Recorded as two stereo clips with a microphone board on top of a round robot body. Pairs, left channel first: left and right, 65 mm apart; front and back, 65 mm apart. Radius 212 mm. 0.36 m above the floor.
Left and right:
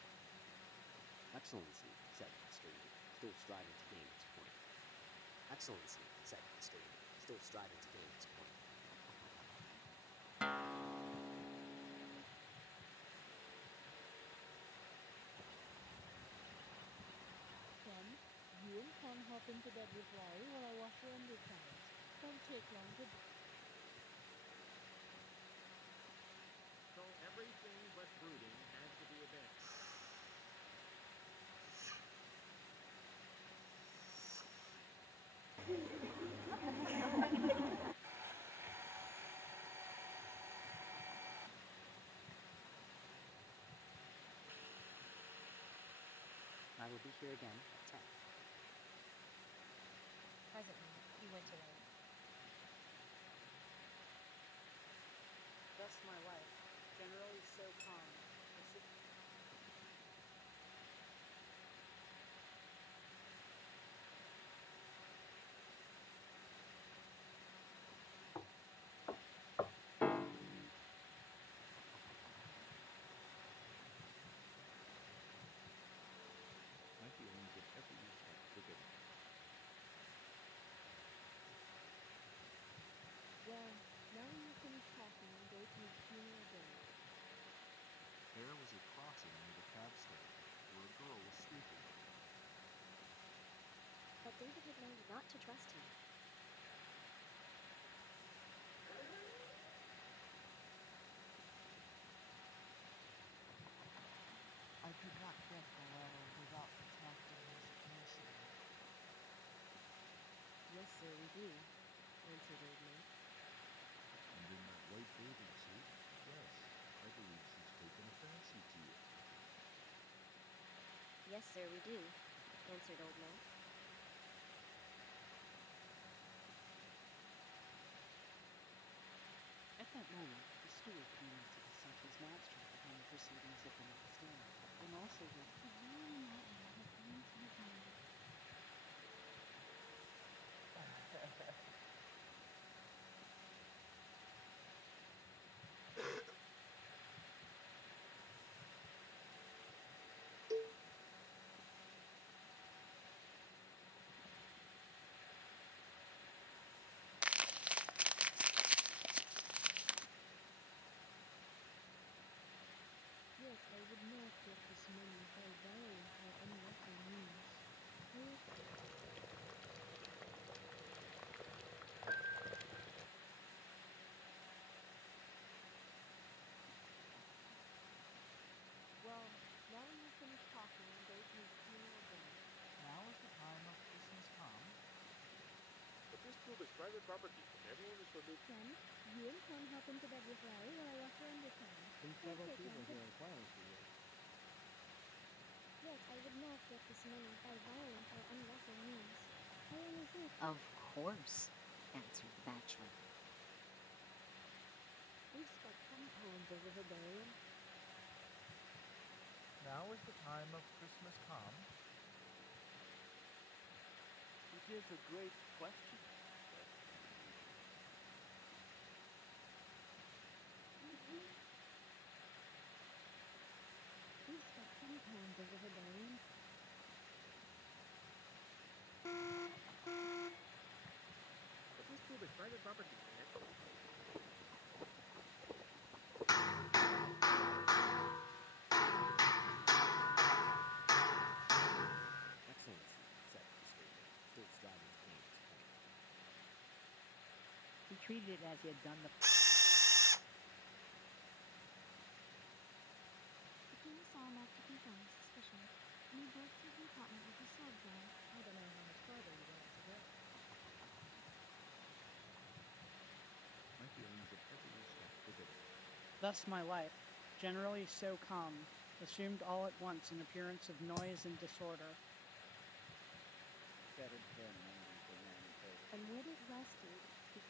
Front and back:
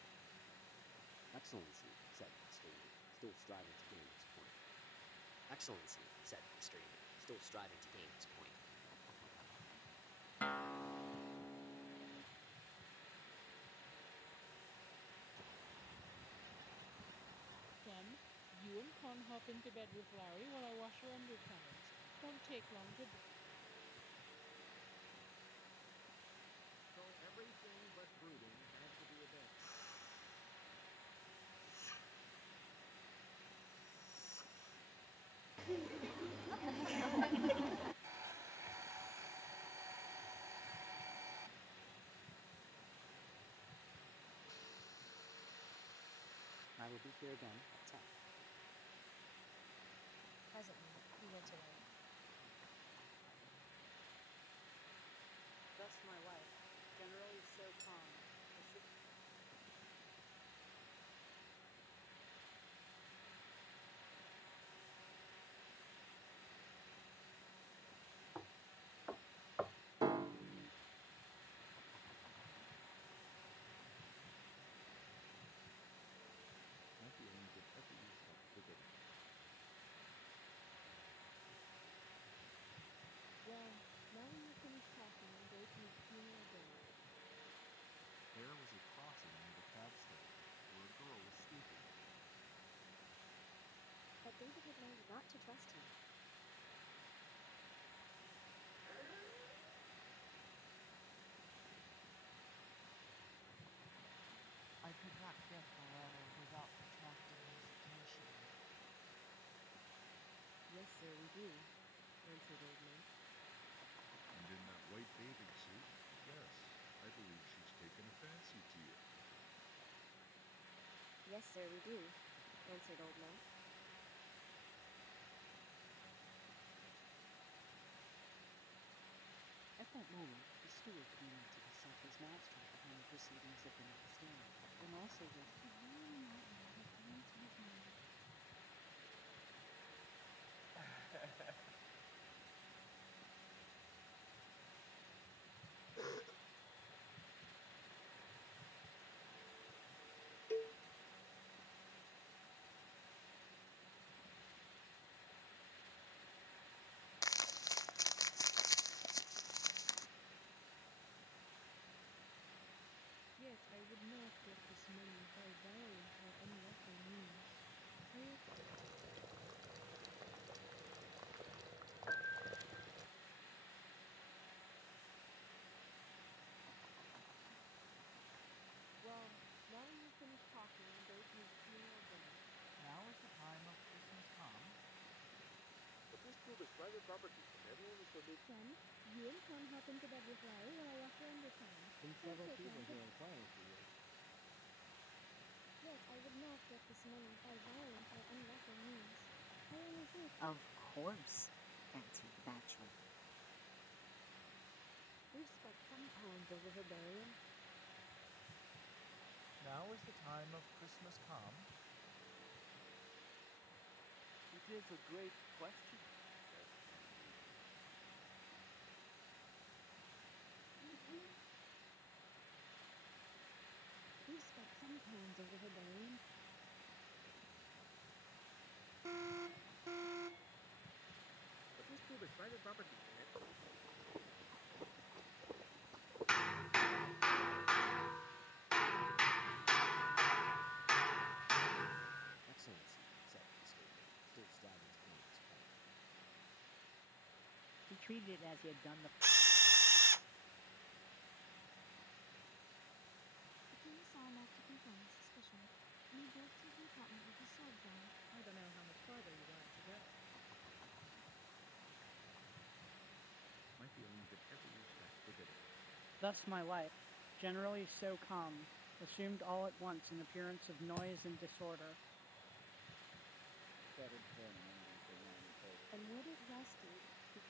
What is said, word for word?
Excellency, said the stranger, still striving to gain his point. Excellency, said the stranger, still striving to gain his point. Ken, you and Con hop into bed with Larry while I wash your undergarments. Don't take long to do. So everything but brooding had to be abandoned. I will be here again at ten. Presently, he went away. Thus my life, generally so calm, proceeded. My feelings in every respect forgiven. Well, now we will finish talking and go to meet funeral dinner. There was a crossing near the cab stand where a girl was sleeping. But David had learned not to trust him. I could not get the letter without protracting hesitation. Yes, sir, we do, answered Old Man. And in that white bathing suit, yes, I believe she's taken a fancy to you. Yes, sir, we do, answered Old Man. At that moment, the steward came in to consult his master upon the proceedings of the next day, and also that he really might not have been to his mind. Yes, I would not get this money by violent or unlawful means. I... Well, now we will finish talking and go to meet funeral dinner. Now is the time of Christmas come. But this tube is private property, and everyone is forbidden. Ken, you and Con hop into bed with Larry while I wash your undergarments. Been several people who are quarrel for you. Yes, I would not get this money by violent or unlawful means. I only think... Of course, answered the bachelor. We've spent some pounds over her burial. Now is the time of Christmas come. It is a great question, said Candide. We've spent some pounds over her burial. But this tube is private property, and it... Excellency, said the stranger, still striving to gain his point. He treated it as he had done the... The king saw enough to confirm his suspicions, and he burst into the apartment with his sword drawn. I don't know how much farther you want it to go. My feelings in every respect forgiven. Thus my life, generally so calm, assumed all at once an appearance of noise and disorder. Scattered corn among these bananas. And when it rested, the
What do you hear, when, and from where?
1.3 s a man speaking: 10° right
5.5 s a man speaking: 100° right
10.4 s a guitar: 30° right
15.4 s a bird: 145° right
17.9 s a woman speaking: 90° right
27.0 s a man speaking: 30° left
29.6 s a whoosh: 45° right
35.6 s laughter: 100° right
38.0 s a blender: 135° right
44.5 s a hiss: 35° right
46.8 s a man speaking: 160° left
50.5 s a woman speaking: 25° right
55.8 s a man speaking: 50° left
57.8 s a clink: 160° left
68.3 s knocking: 100° left
70.0 s a piano: 160° left
77.0 s a man speaking: 10° left
83.5 s a woman speaking: 15° right
88.3 s a man speaking: 50° left
94.2 s a woman speaking: 5° left
98.8 s a squeak: 120° left
104.8 s a woman speaking: 85° left
110.7 s a woman speaking: 125° left
114.3 s a man speaking: 85° right
121.3 s a woman speaking: 170° left
129.8 s a woman speaking: 165° right
135.6 s a woman speaking: 20° left
140.8 s laughter: 85° right
146.0 s a cough: 5° right
150.5 s a cowbell: 55° right
157.2 s crumpling: 20° right
163.4 s a woman speaking: 100° left
168.5 s boiling: 170° left
172.1 s a piano: 55° right
179.0 s a woman speaking: 170° left
182.8 s a man speaking: 115° left
186.1 s a man speaking: 10° left
188.5 s a woman speaking: 145° left
192.0 s a man speaking: 160° left
195.8 s a woman speaking: 45° left
200.4 s a woman speaking: 30° left
205.3 s a woman speaking: 80° right
209.6 s a man speaking: 155° left
214.5 s a man speaking: 140° left
220.8 s a child speaking: 20° right
224.3 s a woman speaking: 160° right
229.1 s an alarm: 135° left
231.8 s a man speaking: 45° right
233.3 s breathing: 150° right
236.3 s hammering: 80° left
242.5 s a man speaking: 30° left
247.9 s a man speaking: 50° left
249.2 s a drill: 130° right
253.7 s a woman speaking: 20° left
258.3 s a woman speaking: 110° right
263.8 s a man speaking: 110° left
266.2 s a man speaking: 150° right
271.0 s a dropped coin: 70° left
274.0 s a man speaking: 145° left
275.9 s a woman speaking: 40° left